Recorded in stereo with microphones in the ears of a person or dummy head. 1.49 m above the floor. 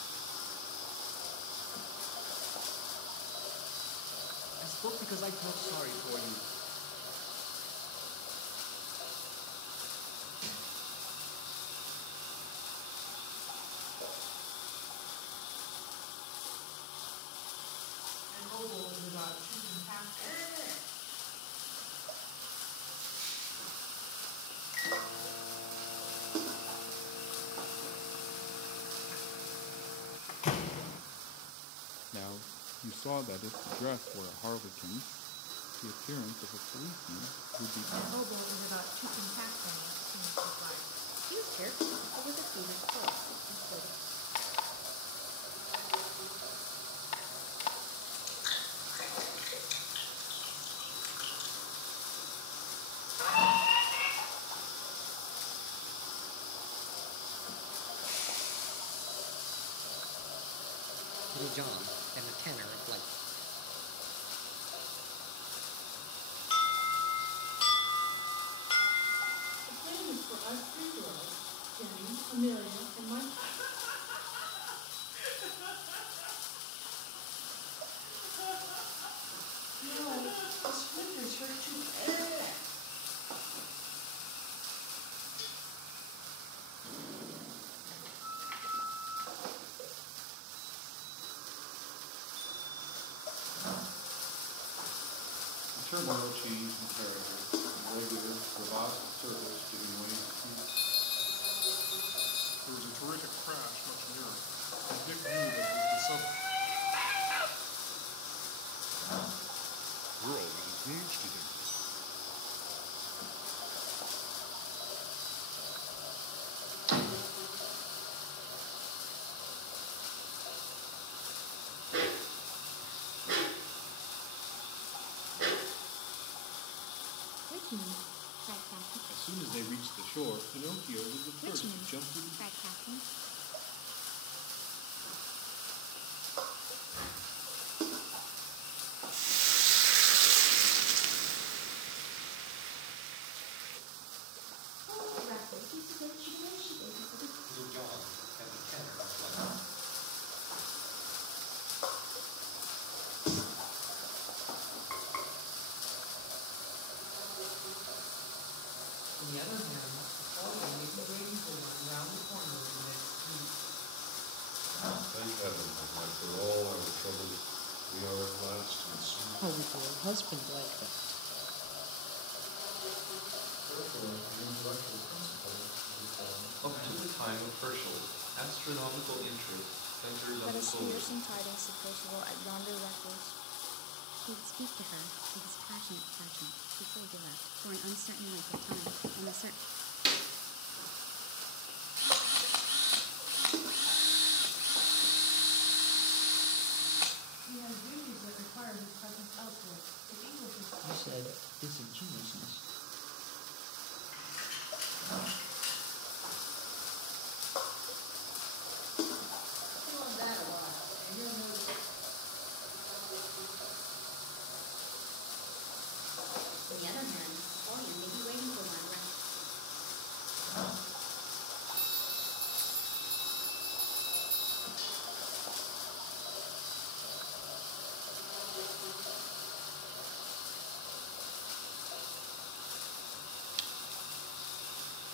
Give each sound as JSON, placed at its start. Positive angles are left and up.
{"t": 4.6, "sound": "a man speaking", "side_deg": 60, "distance_m": 1.5}
{"t": 10.4, "sound": "a thud", "side_deg": -60, "distance_m": 6.0}
{"t": 14.0, "sound": "a pop", "side_deg": -70, "distance_m": 4.0}
{"t": 18.3, "sound": "a woman speaking", "side_deg": 40, "distance_m": 8.5}
{"t": 20.2, "sound": "a squeak", "side_deg": 15, "distance_m": 4.0}
{"t": 22.9, "sound": "an explosion", "side_deg": -70, "distance_m": 3.5}
{"t": 24.7, "sound": "a microwave", "side_deg": 60, "distance_m": 0.9}
{"t": 30.3, "sound": "a door slam", "side_deg": 40, "distance_m": 0.7}
{"t": 32.1, "sound": "a man speaking", "side_deg": 40, "distance_m": 0.5}
{"t": 38.0, "sound": "a woman speaking", "side_deg": -70, "distance_m": 2.0}
{"t": 41.3, "sound": "a woman speaking", "side_deg": -50, "distance_m": 1.1}
{"t": 42.9, "sound": "an alarm clock", "side_deg": 35, "distance_m": 1.7}
{"t": 48.0, "sound": "chewing", "side_deg": 65, "distance_m": 4.5}
{"t": 53.2, "sound": "a scream", "side_deg": 55, "distance_m": 3.0}
{"t": 58.0, "sound": "a hiss", "side_deg": 15, "distance_m": 3.0}
{"t": 61.3, "sound": "a man speaking", "side_deg": -55, "distance_m": 1.2}
{"t": 66.5, "sound": "an alarm", "side_deg": 30, "distance_m": 4.0}
{"t": 69.7, "sound": "a woman speaking", "side_deg": -40, "distance_m": 6.0}
{"t": 73.4, "sound": "laughter", "side_deg": 50, "distance_m": 5.0}
{"t": 79.8, "sound": "a woman speaking", "side_deg": 20, "distance_m": 9.0}
{"t": 81.9, "sound": "a squeak", "side_deg": -35, "distance_m": 3.0}
{"t": 85.4, "sound": "dishes clattering", "side_deg": 60, "distance_m": 2.5}
{"t": 86.8, "sound": "a sliding door", "side_deg": -15, "distance_m": 3.5}
{"t": 92.3, "sound": "a bicycle bell", "side_deg": -35, "distance_m": 6.0}
{"t": 95.8, "sound": "a man speaking", "side_deg": -35, "distance_m": 3.0}
{"t": 100.7, "sound": "a bell", "side_deg": 25, "distance_m": 1.6}
{"t": 102.7, "sound": "a man speaking", "side_deg": 75, "distance_m": 2.0}
{"t": 105.2, "sound": "a scream", "side_deg": -5, "distance_m": 3.5}
{"t": 110.2, "sound": "a man speaking", "side_deg": -50, "distance_m": 0.6}
{"t": 111.7, "sound": "a chime", "side_deg": -60, "distance_m": 5.5}
{"t": 116.9, "sound": "a door slam", "side_deg": -75, "distance_m": 2.0}
{"t": 121.9, "sound": "a dog barking", "side_deg": -70, "distance_m": 3.0}
{"t": 127.5, "sound": "a woman speaking", "side_deg": -20, "distance_m": 1.3}
{"t": 129.1, "sound": "a man speaking", "side_deg": 30, "distance_m": 1.7}
{"t": 131.4, "sound": "a woman speaking", "side_deg": 75, "distance_m": 0.9}
{"t": 136.9, "sound": "a whoosh", "side_deg": -20, "distance_m": 3.0}
{"t": 139.1, "sound": "frying", "side_deg": -60, "distance_m": 0.8}
{"t": 144.9, "sound": "a woman speaking", "side_deg": -70, "distance_m": 2.5}
{"t": 147.5, "sound": "a man speaking", "side_deg": -45, "distance_m": 6.0}
{"t": 153.3, "sound": "crumpling", "side_deg": -35, "distance_m": 0.8}
{"t": 154.9, "sound": "frying", "side_deg": 15, "distance_m": 5.0}
{"t": 159.2, "sound": "a woman speaking", "side_deg": 25, "distance_m": 7.5}
{"t": 165.1, "sound": "a man speaking", "side_deg": -40, "distance_m": 6.5}
{"t": 169.4, "sound": "a woman speaking", "side_deg": -35, "distance_m": 1.2}
{"t": 173.7, "sound": "a man speaking", "side_deg": 60, "distance_m": 5.5}
{"t": 176.6, "sound": "a man speaking", "side_deg": -75, "distance_m": 5.0}
{"t": 180.4, "sound": "a woman speaking", "side_deg": 50, "distance_m": 0.7}
{"t": 184.3, "sound": "a woman speaking", "side_deg": -70, "distance_m": 0.5}
{"t": 188.5, "sound": "knocking", "side_deg": -30, "distance_m": 0.6}
{"t": 190.1, "sound": "a clap", "side_deg": -30, "distance_m": 3.0}
{"t": 192.0, "sound": "a drill", "side_deg": -10, "distance_m": 1.8}
{"t": 197.5, "sound": "a woman speaking", "side_deg": 20, "distance_m": 8.0}
{"t": 200.8, "sound": "a man speaking", "side_deg": -35, "distance_m": 1.5}
{"t": 204.1, "sound": "a dropped coin", "side_deg": 45, "distance_m": 6.5}
{"t": 209.9, "sound": "a woman speaking", "side_deg": -70, "distance_m": 4.5}
{"t": 211.7, "sound": "a snare drum", "side_deg": -80, "distance_m": 4.0}
{"t": 216.7, "sound": "a woman speaking", "side_deg": -60, "distance_m": 4.5}
{"t": 221.7, "sound": "a bell", "side_deg": -25, "distance_m": 1.1}
{"t": 224.8, "sound": "dishes clattering", "side_deg": 60, "distance_m": 6.5}
{"t": 233.6, "sound": "a crack", "side_deg": -40, "distance_m": 1.1}